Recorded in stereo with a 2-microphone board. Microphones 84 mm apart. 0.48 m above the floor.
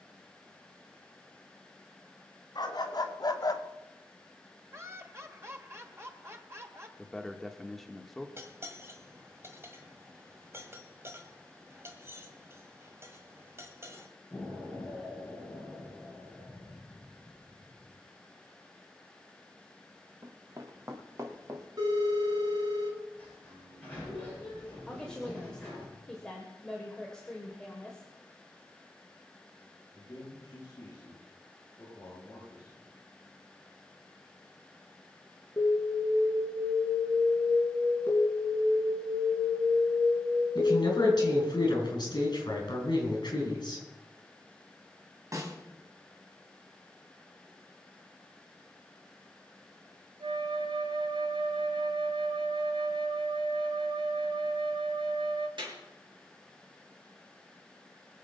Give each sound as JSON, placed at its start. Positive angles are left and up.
{"t": 2.5, "sound": "a dog barking", "side_deg": 55, "distance_m": 2.0}
{"t": 4.7, "sound": "laughter", "side_deg": -30, "distance_m": 1.6}
{"t": 7.0, "sound": "a man speaking", "side_deg": 5, "distance_m": 1.1}
{"t": 8.4, "sound": "cutlery clinking", "side_deg": -30, "distance_m": 1.6}
{"t": 14.3, "sound": "an explosion", "side_deg": 20, "distance_m": 9.0}
{"t": 20.2, "sound": "running footsteps", "side_deg": -40, "distance_m": 2.0}
{"t": 21.8, "sound": "a phone ringing", "side_deg": -55, "distance_m": 3.5}
{"t": 23.2, "sound": "a sliding door", "side_deg": 25, "distance_m": 10.0}
{"t": 24.9, "sound": "a woman speaking", "side_deg": 10, "distance_m": 2.0}
{"t": 29.9, "sound": "a man speaking", "side_deg": 35, "distance_m": 9.5}
{"t": 35.6, "sound": "an alarm", "side_deg": 30, "distance_m": 4.0}
{"t": 40.5, "sound": "a man speaking", "side_deg": 55, "distance_m": 6.0}
{"t": 45.3, "sound": "a snare drum", "side_deg": -40, "distance_m": 3.0}
{"t": 50.2, "sound": "a flute", "side_deg": -75, "distance_m": 1.5}
{"t": 55.6, "sound": "a clap", "side_deg": -70, "distance_m": 5.0}